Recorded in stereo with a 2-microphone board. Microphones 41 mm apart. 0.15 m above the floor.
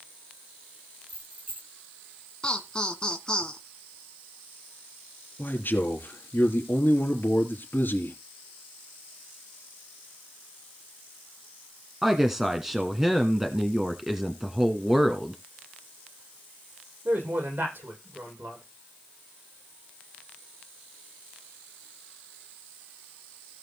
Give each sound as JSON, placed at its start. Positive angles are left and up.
{"t": 1.1, "sound": "keys jangling", "side_deg": -40, "distance_m": 3.5}
{"t": 2.4, "sound": "laughter", "side_deg": 25, "distance_m": 1.3}
{"t": 5.4, "sound": "a man speaking", "side_deg": 55, "distance_m": 3.0}
{"t": 12.0, "sound": "a woman speaking", "side_deg": -10, "distance_m": 1.2}
{"t": 17.1, "sound": "a man speaking", "side_deg": -60, "distance_m": 7.5}